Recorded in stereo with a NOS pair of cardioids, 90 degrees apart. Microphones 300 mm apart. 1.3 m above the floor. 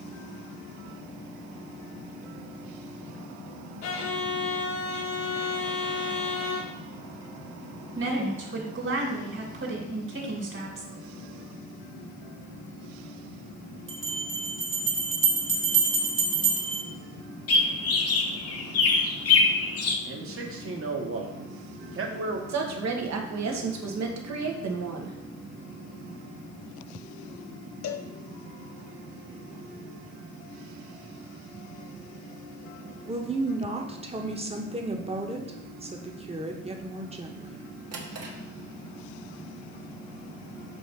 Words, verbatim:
Metternich would gladly have put it in kicking straps. In sixteen oh one, Kepler... Such ready acquiescence was meant to create them one. Will you not tell me something about it? Said the curate, yet more gently.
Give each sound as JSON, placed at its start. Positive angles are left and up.
{"t": 3.8, "sound": "a violin", "azimuth_deg": 65, "distance_m": 1.2}
{"t": 8.0, "sound": "a woman speaking", "azimuth_deg": -40, "distance_m": 2.5}
{"t": 13.9, "sound": "a bell", "azimuth_deg": -45, "distance_m": 1.8}
{"t": 17.5, "sound": "a bird", "azimuth_deg": 55, "distance_m": 1.1}
{"t": 20.1, "sound": "a man speaking", "azimuth_deg": -45, "distance_m": 1.5}
{"t": 22.5, "sound": "a woman speaking", "azimuth_deg": -60, "distance_m": 1.4}
{"t": 27.8, "sound": "a cowbell", "azimuth_deg": 60, "distance_m": 0.7}
{"t": 33.1, "sound": "a woman speaking", "azimuth_deg": -20, "distance_m": 1.2}
{"t": 37.9, "sound": "a drawer", "azimuth_deg": -55, "distance_m": 1.4}